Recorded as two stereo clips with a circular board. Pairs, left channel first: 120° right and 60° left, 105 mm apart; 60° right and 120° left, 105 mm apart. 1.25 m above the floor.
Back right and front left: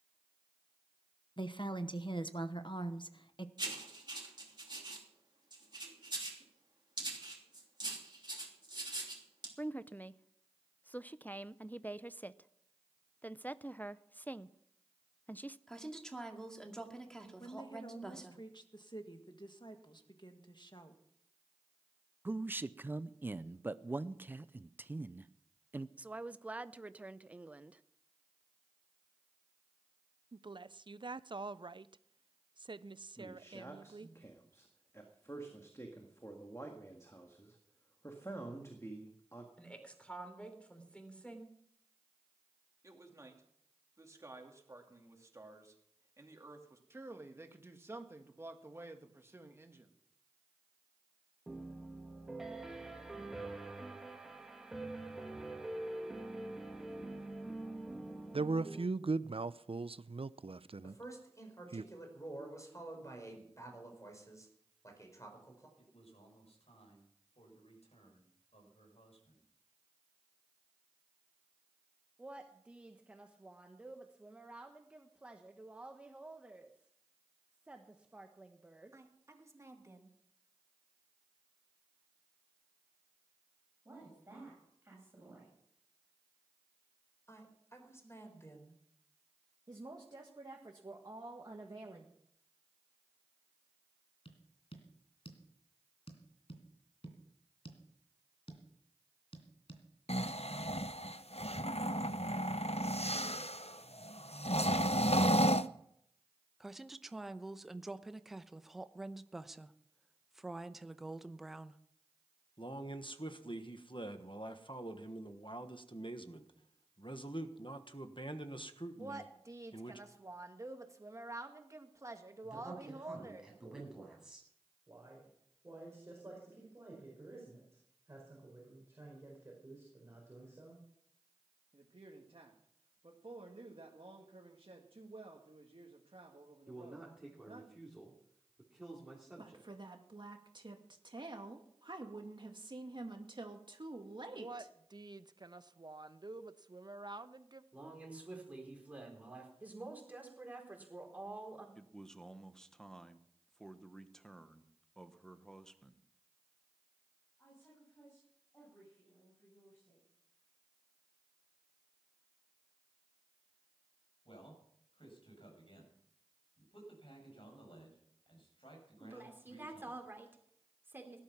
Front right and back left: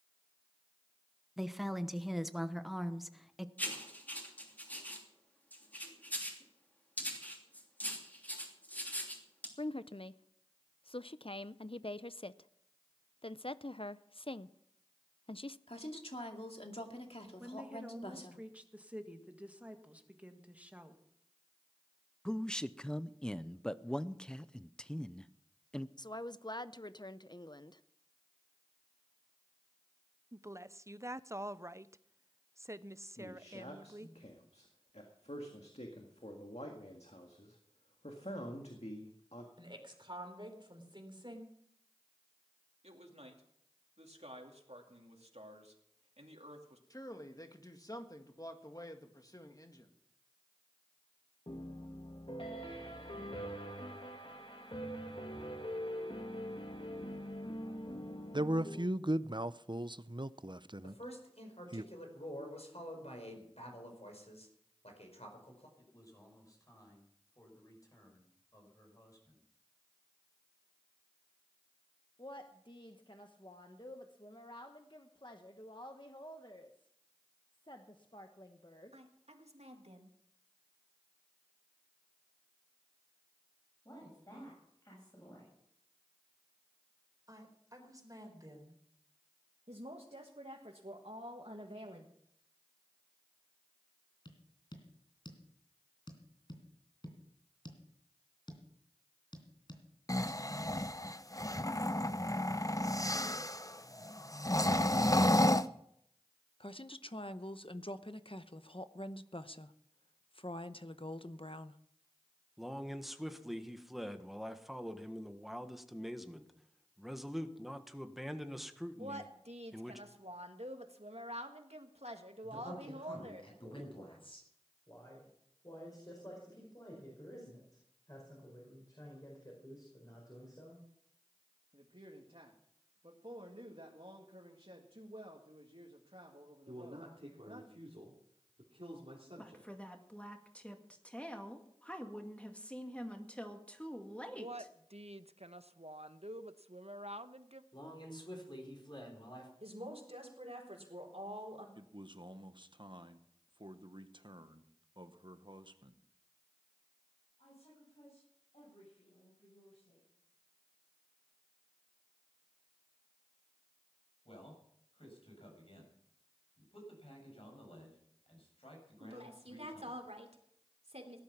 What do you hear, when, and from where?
1.4 s a woman speaking: 150° right, 1.0 m
3.6 s writing: 15° left, 3 m
9.6 s a woman speaking: 50° right, 0.6 m
15.7 s a woman speaking: 35° right, 2 m
17.4 s a woman speaking: 165° right, 1.6 m
22.2 s a man speaking: 15° left, 0.6 m
26.0 s a woman speaking: 15° right, 0.6 m
30.3 s a woman speaking: 70° left, 0.5 m
33.2 s a man speaking: 55° right, 1.8 m
39.6 s a woman speaking: 160° left, 3.5 m
42.8 s a man speaking: 120° left, 2.5 m
46.9 s a man speaking: 5° right, 1.8 m
51.5 s a piano: 25° right, 1.8 m
58.3 s a man speaking: 80° left, 0.6 m
60.8 s a man speaking: 60° right, 5 m
65.8 s a man speaking: 115° right, 6.5 m
72.2 s a woman speaking: 20° right, 1.1 m
78.9 s a woman speaking: 120° left, 2 m
83.8 s a woman speaking: 5° right, 8 m
87.3 s a woman speaking: 175° left, 4 m
89.7 s a woman speaking: 110° left, 1.8 m
94.2 s tapping: 100° right, 3 m
100.1 s snoring: 115° right, 0.6 m
106.6 s a woman speaking: 25° right, 0.8 m
112.6 s a man speaking: 150° right, 1.3 m
119.0 s a woman speaking: 120° left, 1.8 m
122.4 s a man speaking: 25° right, 9 m
124.9 s a man speaking: 5° right, 5 m
131.7 s a man speaking: 90° left, 1.8 m
136.7 s a man speaking: 140° left, 3 m
139.4 s a woman speaking: 20° left, 2 m
144.4 s a woman speaking: 110° left, 0.8 m
147.7 s a man speaking: 15° right, 5 m
149.6 s a woman speaking: 135° left, 4 m
151.8 s a man speaking: 155° left, 1.2 m
157.4 s a woman speaking: 50° right, 9 m
164.2 s a man speaking: 85° right, 7 m
169.0 s a woman speaking: 130° left, 3 m